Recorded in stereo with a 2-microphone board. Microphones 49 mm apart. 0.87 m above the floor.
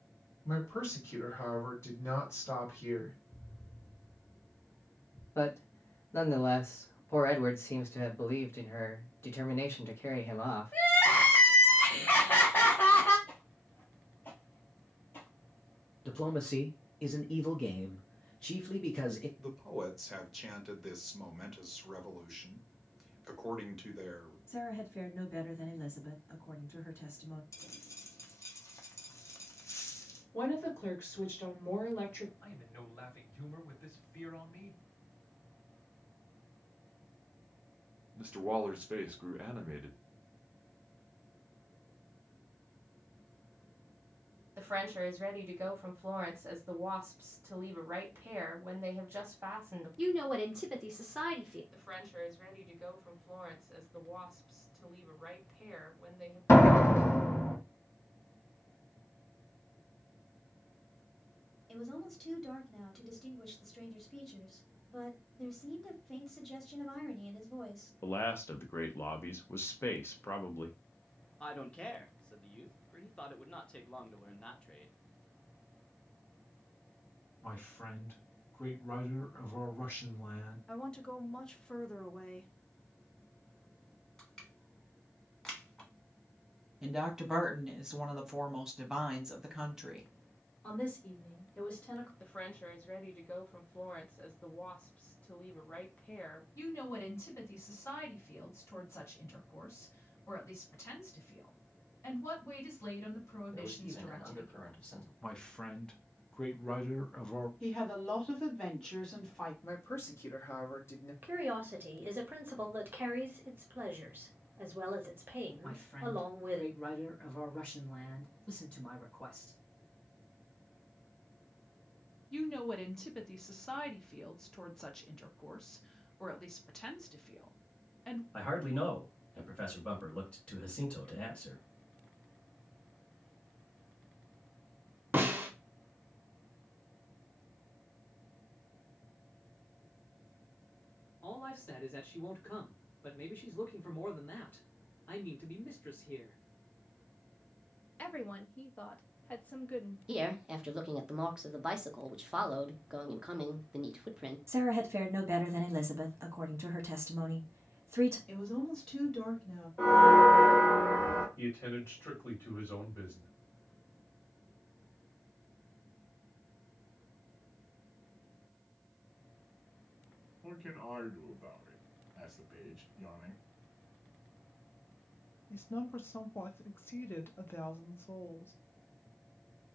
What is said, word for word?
My persecutor, however, did not stop here. But, nonetheless, poor Edward seems to have believed in her determination to carry him off. Diplomacy is an evil game, chiefly because it... The poets have chanted this momentous revolution, according to their... Sarah had fared no better than Elizabeth, according to her testimony. One of the clerks switched on more electric... I am in no laughing humor with this fear on me. Mister Waller's face grew animated. The French are as ready to go from Florence as the wasps to leave a ripe pear when they have just fastened. You know what antipathy society feels. The French are as ready to go from Florence as the wasps to leave a ripe pear when they have... It was almost too dark now to distinguish the stranger's features, but there seemed a faint suggestion of irony in his voice. The last of the great lobbies was space, probably. I don't care, said the youth, for he thought it would not take long to learn that trade. My friend, great writer of our Russian land. I want to go much further away. And Doctor Barton is one of the foremost divines of the country. On this evening, it was ten o'clock. The French are as ready to go from Florence as the wasps to leave a ripe pear. You know what antipathy society feels toward such intercourse, or at least pretends to feel. And what weight is laid on the prohibitions directed at current of sense. My friend, great writer of our... He had a lot of adventures and fight. My persecutor, however, did not... Curiosity is a principle that carries its pleasures, as well as its pain, my friend, along with... great writer of our Russian land, listen to my request. You know what antipathy society feels toward such intercourse, or at least pretends to feel. And I hardly know, and Professor Bumper looked to Jacinto to answer. All I've said is that she won't come, but maybe she's looking for more than that. I mean to be mistress here. Everyone, he thought, had some good... Here, after looking at the marks of the bicycle which followed, going and coming, the neat footprint... Sarah had fared no better than Elizabeth, according to her testimony. Three t- It was almost too dark now. He attended strictly to his own business. What can I do about it? Asked the page, yawning. His number somewhat exceeded a thousand souls.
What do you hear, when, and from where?
0.5 s a man speaking: 70° left (ahead or behind), 1.7 m
3.3 s an explosion: 15° left (ahead or behind), 1.0 m
5.3 s a man speaking: 60° left (ahead or behind), 0.9 m
10.7 s crying: 45° left (ahead or behind), 1.0 m
13.3 s footsteps: 30° left (ahead or behind), 1.2 m; by 15.3 s 45° left (ahead or behind), 1.3 m
16.1 s a man speaking: 15° left (ahead or behind), 0.5 m
19.4 s a man speaking: centre (ahead or behind), 0.8 m
24.5 s a woman speaking: 65° left (ahead or behind), 1.8 m
27.5 s a dropped coin: 75° left (ahead or behind), 0.5 m
30.3 s a woman speaking: 55° left (ahead or behind), 1.5 m
32.4 s a man speaking: 75° left (ahead or behind), 1.6 m
38.2 s a man speaking: 25° right (ahead or behind), 0.6 m
44.6 s a woman speaking: 45° right (ahead or behind), 0.9 m
50.0 s a woman speaking: 5° right (ahead or behind), 0.6 m
51.7 s a woman speaking: centre (ahead or behind), 1.1 m
56.5 s a door slam: 65° left (ahead or behind), 1.2 m
61.7 s a woman speaking: 5° left (ahead or behind), 1.0 m
68.0 s a man speaking: 55° left (ahead or behind), 0.6 m
71.4 s a man speaking: 20° left (ahead or behind), 0.7 m
77.4 s a man speaking: 55° left (ahead or behind), 1.6 m
80.7 s a woman speaking: 15° left (ahead or behind), 0.5 m
84.2 s crushing: 15° left (ahead or behind), 1.2 m
86.8 s a woman speaking: 10° right (ahead or behind), 0.9 m
90.6 s a woman speaking: 25° left (ahead or behind), 1.3 m
92.2 s a woman speaking: 30° left (ahead or behind), 0.6 m
96.5 s a woman speaking: 75° left (ahead or behind), 1.7 m
103.5 s a man speaking: 25° left (ahead or behind), 1.5 m
105.2 s a man speaking: 15° left (ahead or behind), 0.5 m
107.6 s a woman speaking: 15° left (ahead or behind), 1.3 m
109.6 s a man speaking: 60° left (ahead or behind), 0.9 m
111.2 s a woman speaking: 45° right (ahead or behind), 0.8 m
115.6 s a man speaking: 25° left (ahead or behind), 1.3 m
122.3 s a woman speaking: 10° left (ahead or behind), 0.5 m
128.3 s a man speaking: 25° left (ahead or behind), 1.7 m
135.1 s a snare drum: 40° right (ahead or behind), 0.5 m
141.2 s a man speaking: 40° left (ahead or behind), 1.2 m
148.0 s a woman speaking: 30° left (ahead or behind), 0.5 m
150.1 s a woman speaking: 15° right (ahead or behind), 0.6 m
154.5 s a woman speaking: 60° right (ahead or behind), 0.7 m
158.3 s a woman speaking: 15° left (ahead or behind), 1.2 m
159.8 s a bell: 30° left (ahead or behind), 1.3 m
161.4 s a man speaking: 55° left (ahead or behind), 1.6 m
170.4 s a man speaking: centre (ahead or behind), 1.2 m
175.5 s a woman speaking: 50° left (ahead or behind), 0.5 m